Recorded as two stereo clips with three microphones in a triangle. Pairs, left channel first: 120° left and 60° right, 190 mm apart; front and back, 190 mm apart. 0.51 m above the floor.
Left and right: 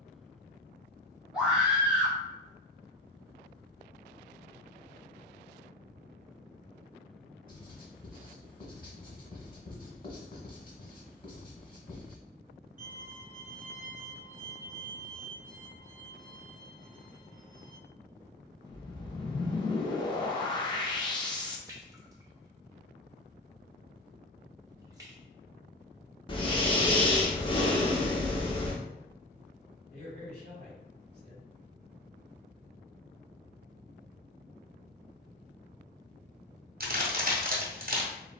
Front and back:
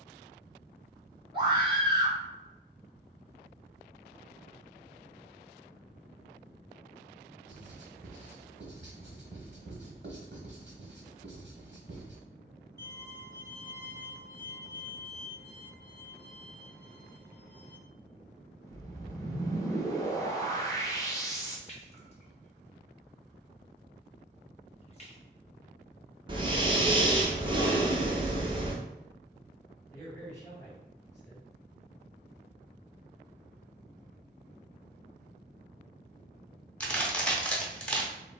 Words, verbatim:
Very shy, he said.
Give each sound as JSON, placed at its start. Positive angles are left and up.
{"t": 1.3, "sound": "a scream", "azimuth_deg": -140, "distance_m": 1.2}
{"t": 7.5, "sound": "writing", "azimuth_deg": 160, "distance_m": 0.9}
{"t": 12.8, "sound": "a violin", "azimuth_deg": 25, "distance_m": 1.4}
{"t": 18.6, "sound": "a whoosh", "azimuth_deg": 60, "distance_m": 0.6}
{"t": 21.7, "sound": "a splash", "azimuth_deg": -5, "distance_m": 0.7}
{"t": 26.3, "sound": "breathing", "azimuth_deg": 150, "distance_m": 0.6}
{"t": 29.9, "sound": "a man speaking", "azimuth_deg": 80, "distance_m": 1.8}
{"t": 36.8, "sound": "a crack", "azimuth_deg": -85, "distance_m": 0.7}